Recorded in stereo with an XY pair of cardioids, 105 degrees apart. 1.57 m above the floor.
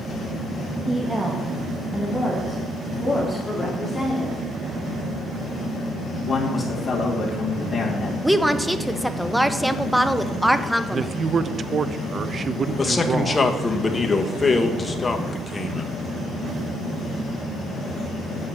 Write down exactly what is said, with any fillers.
E L. An alert. Forbes for representative. One was the fellow who had come with the baronet. We want you to accept a large sample bottle with our compliment. If you were to torture her, she wouldn't be wrong. A second shot from Benito failed to stop the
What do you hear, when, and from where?
0.9 s a woman speaking: 20° right, 1.6 m; by 4.4 s 10° left, 3.5 m
6.2 s a man speaking: 15° left, 3 m
8.2 s a woman speaking: 5° right, 0.9 m
10.9 s a man speaking: 40° right, 0.6 m
12.8 s a man speaking: 20° left, 1.4 m